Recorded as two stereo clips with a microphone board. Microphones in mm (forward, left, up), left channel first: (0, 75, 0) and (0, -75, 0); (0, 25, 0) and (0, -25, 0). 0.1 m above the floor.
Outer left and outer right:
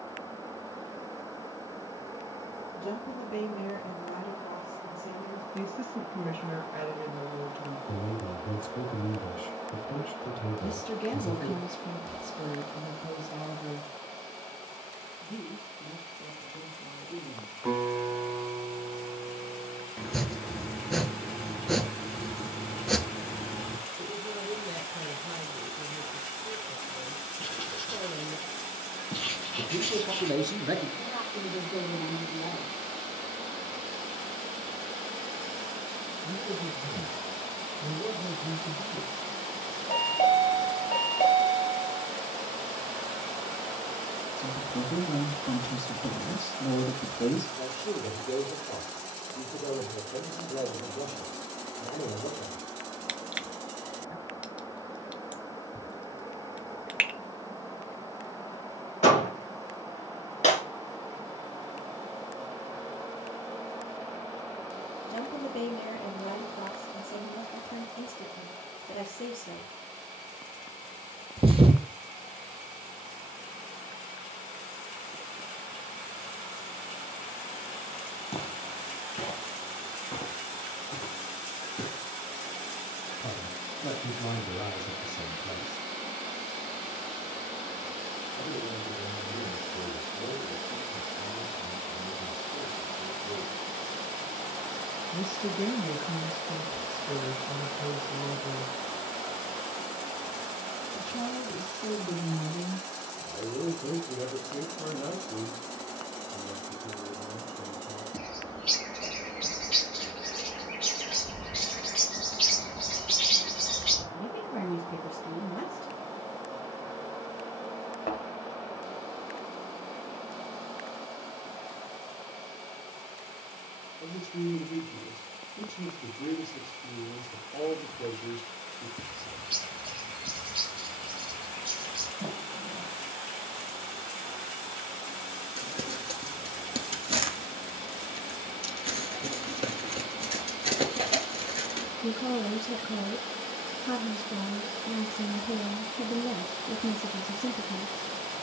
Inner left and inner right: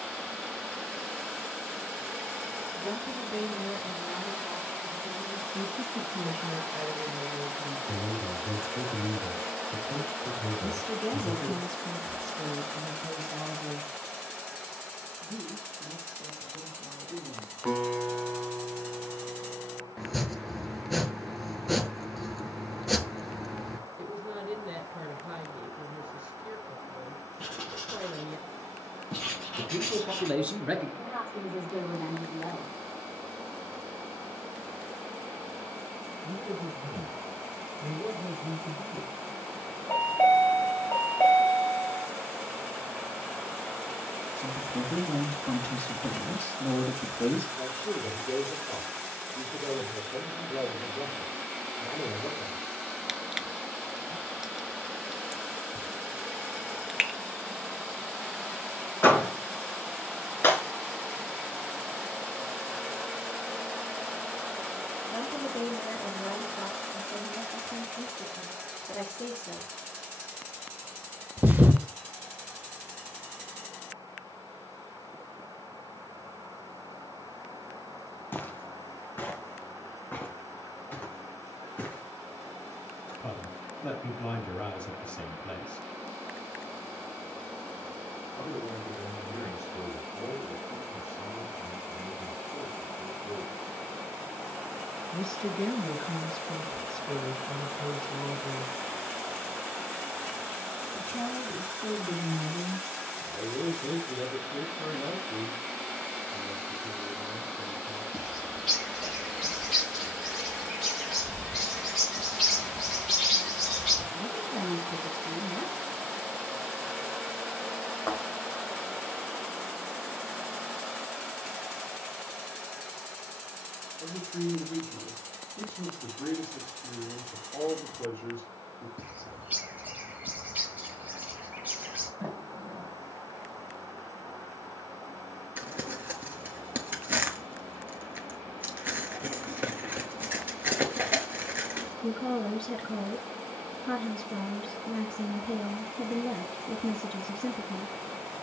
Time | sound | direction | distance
2.8 | a woman speaking | 60° left (ahead or behind) | 3.5 m
5.5 | a woman speaking | 15° right (ahead or behind) | 2.5 m
7.9 | a man speaking | 65° left (ahead or behind) | 3 m
10.6 | a woman speaking | 10° left (ahead or behind) | 2.5 m
15.2 | a man speaking | 25° left (ahead or behind) | 3.5 m
17.6 | a guitar | 10° right (ahead or behind) | 4.5 m
20.0 | chopping | 5° left (ahead or behind) | 1.0 m
24.0 | a woman speaking | 30° right (ahead or behind) | 1.3 m
27.4 | writing | 15° left (ahead or behind) | 5 m
29.6 | a man speaking | 25° right (ahead or behind) | 1.4 m
31.0 | a woman speaking | 35° left (ahead or behind) | 3.5 m
36.2 | a man speaking | 20° right (ahead or behind) | 4.5 m
39.9 | a chime | 85° left | 2 m
44.4 | a woman speaking | 50° left (ahead or behind) | 2.5 m
47.6 | a man speaking | 50° left (ahead or behind) | 4 m
53.1 | crushing | 10° right (ahead or behind) | 0.5 m
59.0 | a door slam | 50° left (ahead or behind) | 4.5 m
60.4 | breaking glass | 55° left (ahead or behind) | 2.5 m
65.0 | a woman speaking | 65° left (ahead or behind) | 3.5 m
71.4 | a thud | 40° right (ahead or behind) | 0.8 m
78.3 | footsteps | 40° left (ahead or behind) | 1.3 m
83.2 | a man speaking | 30° left (ahead or behind) | 2 m
88.4 | a man speaking | 75° left (ahead or behind) | 4 m
95.1 | a woman speaking | 20° left (ahead or behind) | 1.6 m
101.0 | a woman speaking | 50° left (ahead or behind) | 3 m
103.2 | a man speaking | 5° left (ahead or behind) | 3.5 m
108.1 | a bird | 10° left (ahead or behind) | 5.5 m
114.1 | a woman speaking | 20° left (ahead or behind) | 2.5 m
118.1 | a thud | 75° left (ahead or behind) | 3 m
124.0 | a man speaking | 55° left (ahead or behind) | 3.5 m
129.0 | a bird | 35° right (ahead or behind) | 1.0 m
132.2 | a sliding door | 45° right (ahead or behind) | 2.5 m
135.6 | crumpling | 40° right (ahead or behind) | 1.1 m
142.0 | a woman speaking | 20° left (ahead or behind) | 1.2 m